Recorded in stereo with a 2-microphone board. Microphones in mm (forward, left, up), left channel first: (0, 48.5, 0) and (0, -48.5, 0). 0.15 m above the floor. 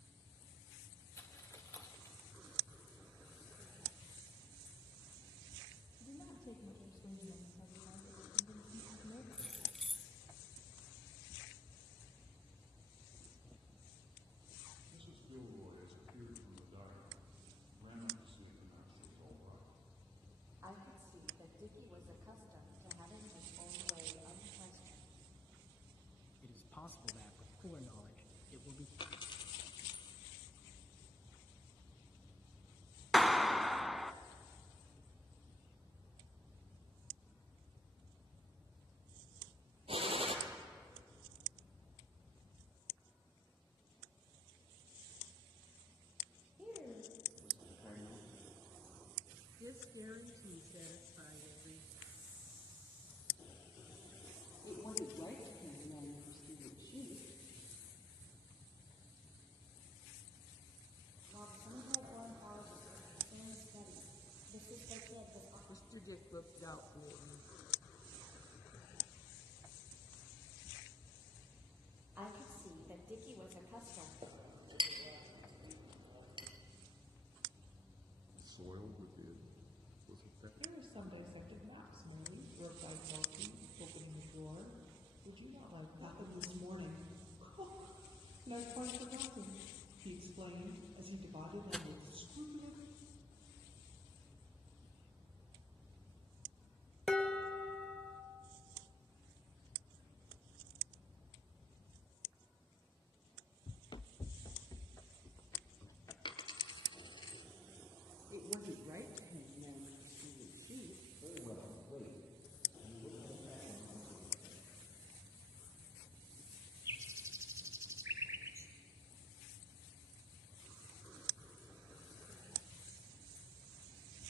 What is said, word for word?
Possible that, with fuller knowledge, it will be... This guarantee satisfies every... It wasn't right to carry on with the student sheet. Mom, some had one houses and study. This is the kid that Mister Dick looked out for me. I could see that Dickie was accustomed. Soiled within was affected. Here are some dissected maps, Mary, worked by Marcy, opening the drawer. Would you not like happened this morning? Oh, and I quite forgotten, he explained as he divided them with scrupulous. It wasn't right to him now to see the sheet. Very well, wait. You look at the fashion.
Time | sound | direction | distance
1.2 | a dropped coin | 30° left (ahead or behind) | 1.9 m
6.0 | a woman speaking | 30° left (ahead or behind) | 6 m
9.3 | keys jangling | centre (ahead or behind) | 0.7 m
14.9 | a man speaking | 60° right (ahead or behind) | 6 m
20.6 | a woman speaking | 30° right (ahead or behind) | 5.5 m
26.4 | a man speaking | 15° left (ahead or behind) | 1.3 m
29.0 | a dropped coin | 55° left (ahead or behind) | 1.4 m
33.1 | a clap | centre (ahead or behind) | 0.9 m
39.9 | a gunshot | 75° right (ahead or behind) | 2.5 m
46.6 | a man speaking | 10° right (ahead or behind) | 6.5 m
49.6 | a woman speaking | 35° right (ahead or behind) | 1.5 m
51.9 | a hiss | 20° right (ahead or behind) | 9.5 m
54.6 | a woman speaking | 30° left (ahead or behind) | 4.5 m
61.3 | a woman speaking | 60° right (ahead or behind) | 3.5 m
65.7 | a woman speaking | 40° left (ahead or behind) | 1.5 m
72.2 | a woman speaking | 20° right (ahead or behind) | 4.5 m
74.2 | a clink | 55° right (ahead or behind) | 2.5 m
78.4 | a man speaking | 45° right (ahead or behind) | 2.5 m
80.6 | a woman speaking | 65° right (ahead or behind) | 4 m
86.0 | a woman speaking | 70° right (ahead or behind) | 4.5 m
91.7 | tearing paper | 10° left (ahead or behind) | 0.9 m
97.1 | dishes clattering | 10° left (ahead or behind) | 1.3 m
103.7 | running footsteps | 65° left (ahead or behind) | 0.6 m
106.2 | a dropped coin | 55° left (ahead or behind) | 1.5 m
108.3 | a woman speaking | 35° right (ahead or behind) | 3 m
111.2 | a man speaking | 5° left (ahead or behind) | 6.5 m
116.8 | a bird | 30° right (ahead or behind) | 1.2 m